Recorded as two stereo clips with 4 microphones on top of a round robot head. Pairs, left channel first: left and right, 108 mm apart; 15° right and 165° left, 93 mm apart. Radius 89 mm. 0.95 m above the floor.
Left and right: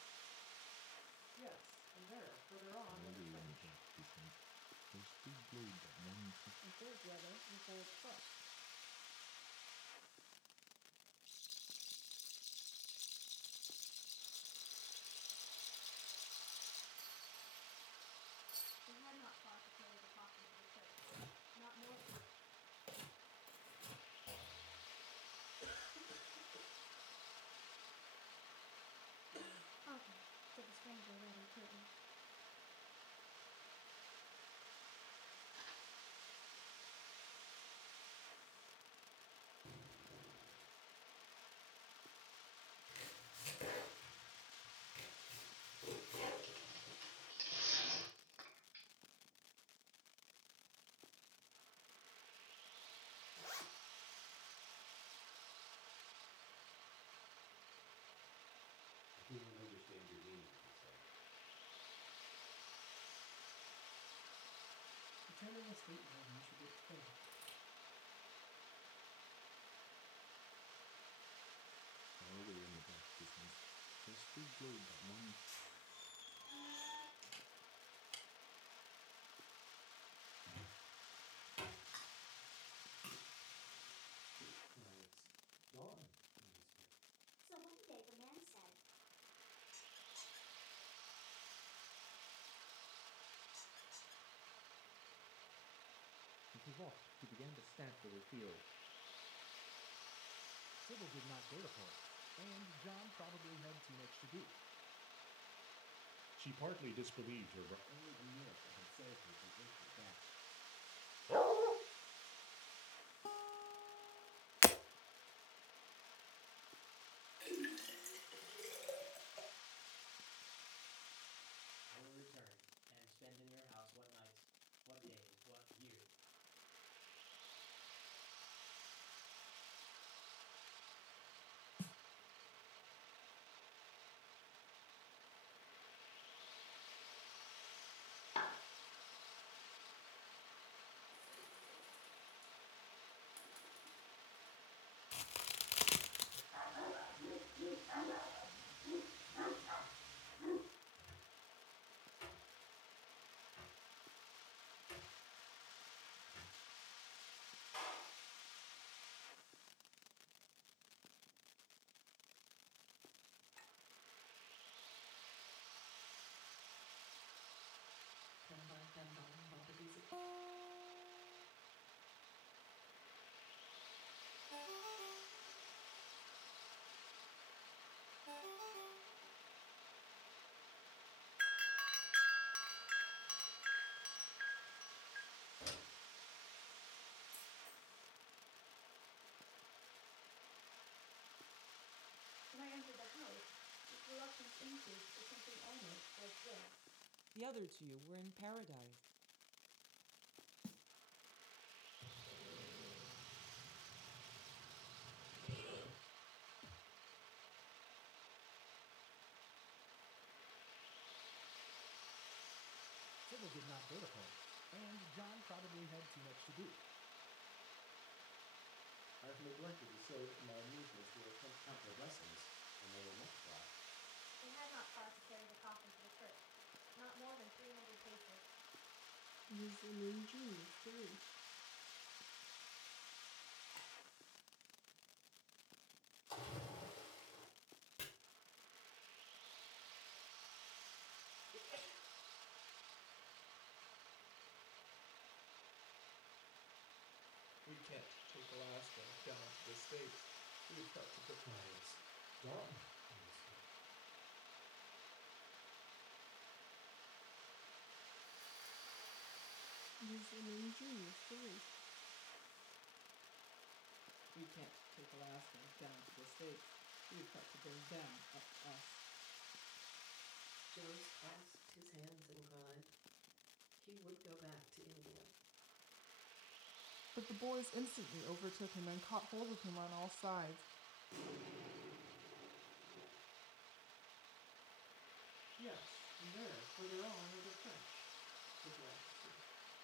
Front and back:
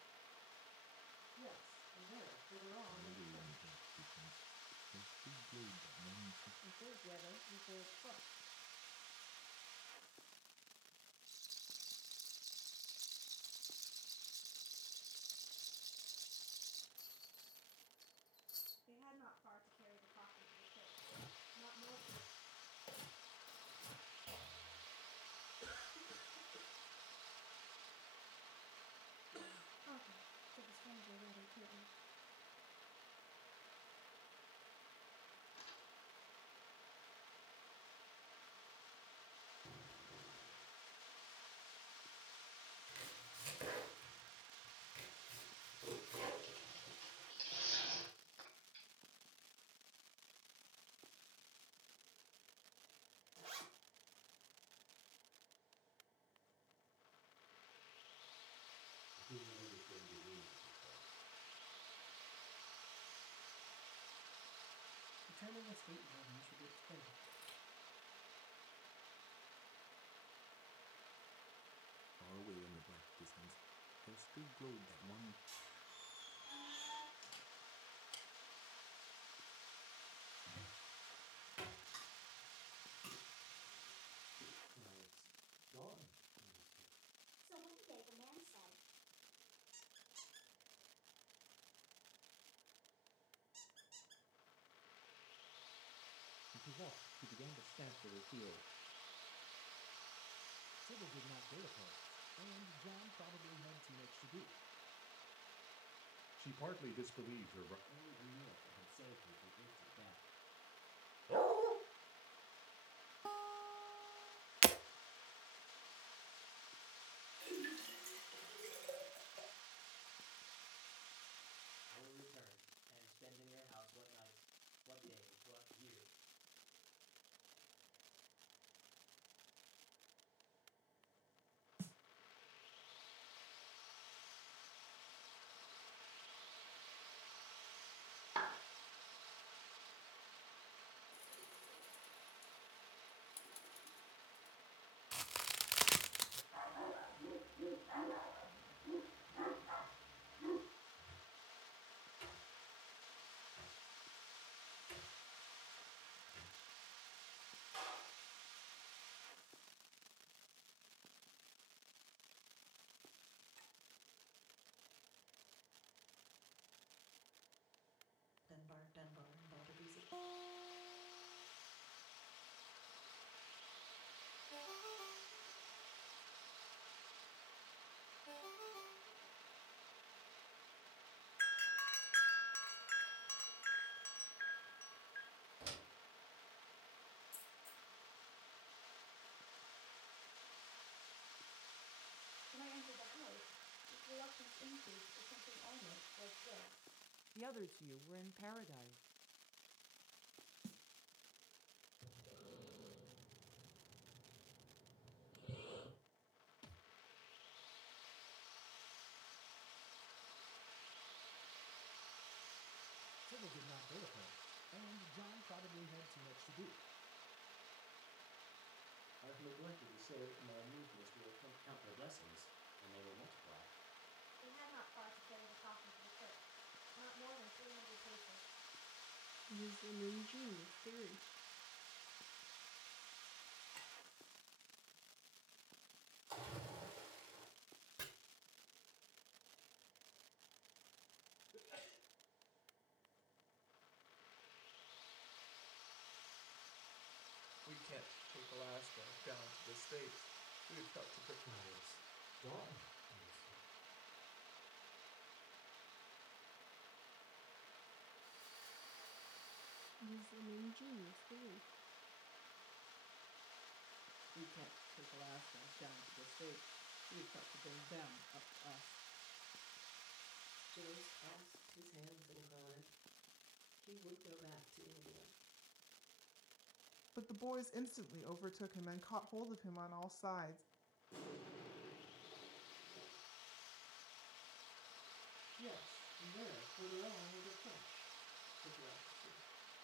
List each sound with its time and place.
1.4 s a woman speaking: straight behind, 6 m
2.9 s a man speaking: 170° right, 0.6 m
6.6 s a woman speaking: 115° right, 1.3 m
11.3 s a rattle: 110° left, 0.6 m
17.0 s a rattle: 50° right, 1.1 m
18.9 s a woman speaking: 150° left, 2.5 m
21.0 s tearing paper: 55° right, 1.7 m
24.3 s a clunk: 145° left, 3 m
25.6 s a cough: 110° right, 5 m
29.8 s a woman speaking: 170° left, 1.8 m
35.5 s crumpling: 35° right, 2.5 m
39.6 s an explosion: 115° right, 0.6 m
42.9 s chopping: 125° left, 3 m
46.4 s tearing paper: 160° right, 4 m
53.4 s a zipper: 155° left, 1.8 m
59.2 s a man speaking: 165° right, 2.5 m
65.3 s a man speaking: 100° left, 1.5 m
67.2 s crushing: 110° right, 5 m
72.2 s a man speaking: 50° left, 0.7 m
75.5 s a squeak: 150° left, 3.5 m
77.2 s a camera shutter: 55° right, 1.8 m
80.5 s a cupboard door: 120° right, 2.5 m
81.9 s chewing: 165° left, 3 m
84.8 s a man speaking: 130° left, 2 m
87.4 s a woman speaking: 135° left, 4 m
89.7 s a squeak: 150° left, 1.6 m
96.5 s a man speaking: 20° right, 0.6 m
100.8 s a man speaking: 170° left, 0.8 m
106.4 s a man speaking: 80° right, 0.8 m
107.9 s a man speaking: 45° right, 1.2 m
111.3 s a dog barking: 170° right, 1.6 m
113.2 s a guitar: 85° left, 0.7 m
114.6 s breaking glass: 160° left, 0.5 m
117.4 s a splash: 175° right, 2.5 m
121.9 s a man speaking: 130° right, 3.5 m
125.0 s a whoosh: 175° left, 5.5 m
131.8 s a snare drum: 140° left, 0.8 m
138.3 s a clap: 125° left, 2 m
141.1 s a bird: 5° right, 0.9 m
145.1 s a crack: 75° left, 0.5 m
146.5 s a dog barking: 160° right, 5.5 m
151.0 s a cupboard door: 145° left, 4 m
157.7 s a clap: 175° left, 7 m
163.6 s a clink: 170° left, 1.7 m
168.4 s a woman speaking: 165° left, 4 m
170.1 s a guitar: 155° right, 0.6 m
174.5 s a ringtone: 90° right, 1.9 m
181.4 s a doorbell: 25° right, 0.6 m
185.6 s a door slam: 150° left, 4.5 m
187.3 s a dropped coin: 30° right, 0.5 m
192.5 s a woman speaking: 170° right, 5.5 m
197.3 s a woman speaking: 80° right, 0.6 m
200.6 s a snare drum: 170° left, 1.1 m
202.0 s breathing: 70° right, 1.5 m
206.6 s a thud: 30° left, 0.8 m
213.3 s a man speaking: 165° right, 1.3 m
219.2 s a man speaking: 165° left, 1.8 m
221.6 s a man speaking: 145° left, 2 m
224.4 s a woman speaking: 160° right, 5 m
229.5 s a woman speaking: 65° left, 0.9 m
233.7 s a clink: 140° left, 1.7 m
236.3 s a splash: 135° left, 4 m
238.0 s chopping: 115° left, 1.9 m
241.5 s a sneeze: 80° right, 3 m
247.7 s a woman speaking: 100° left, 1.4 m
251.4 s a man speaking: 95° right, 3 m
258.2 s sawing: 145° right, 3.5 m
260.0 s a woman speaking: 150° left, 0.5 m
264.4 s a woman speaking: 125° left, 0.9 m
270.7 s a woman speaking: 175° right, 5.5 m
277.2 s a woman speaking: 60° right, 0.6 m
281.1 s an explosion: 85° right, 1.9 m
285.6 s a woman speaking: 170° left, 6.5 m